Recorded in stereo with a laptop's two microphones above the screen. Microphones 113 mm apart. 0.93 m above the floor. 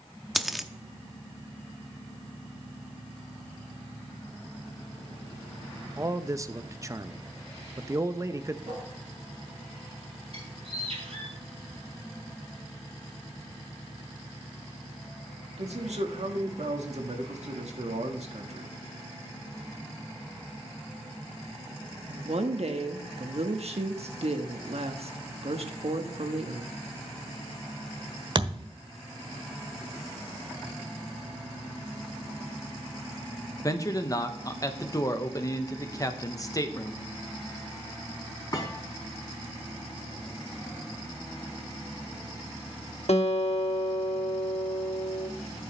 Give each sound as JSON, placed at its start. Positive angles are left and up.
{"t": 0.4, "sound": "a dropped coin", "side_deg": 0, "distance_m": 0.6}
{"t": 6.0, "sound": "a man speaking", "side_deg": -25, "distance_m": 0.6}
{"t": 8.7, "sound": "a cupboard door", "side_deg": -55, "distance_m": 5.0}
{"t": 10.3, "sound": "a bird", "side_deg": -55, "distance_m": 4.5}
{"t": 15.6, "sound": "a man speaking", "side_deg": -75, "distance_m": 1.5}
{"t": 22.1, "sound": "a woman speaking", "side_deg": -65, "distance_m": 1.1}
{"t": 28.4, "sound": "a thud", "side_deg": -40, "distance_m": 1.2}
{"t": 33.6, "sound": "a man speaking", "side_deg": 30, "distance_m": 0.8}
{"t": 38.5, "sound": "a thud", "side_deg": 35, "distance_m": 3.5}
{"t": 43.1, "sound": "a guitar", "side_deg": 65, "distance_m": 0.9}